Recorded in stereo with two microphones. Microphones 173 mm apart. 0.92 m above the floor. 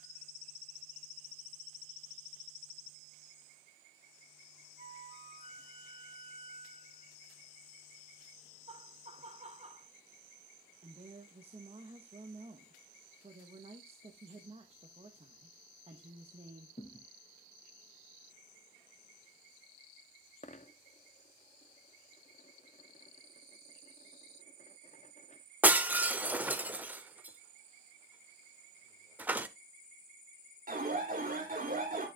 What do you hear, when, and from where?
4.8 s a flute: 35° right (ahead or behind), 2.5 m
8.7 s laughter: 35° right (ahead or behind), 1.4 m
10.8 s a woman speaking: 35° right (ahead or behind), 0.9 m
16.8 s a thud: 40° left (ahead or behind), 1.0 m
20.4 s a dropped coin: 45° left (ahead or behind), 0.5 m
25.6 s breaking glass: 10° right (ahead or behind), 0.7 m
30.7 s an alarm: 50° right (ahead or behind), 3 m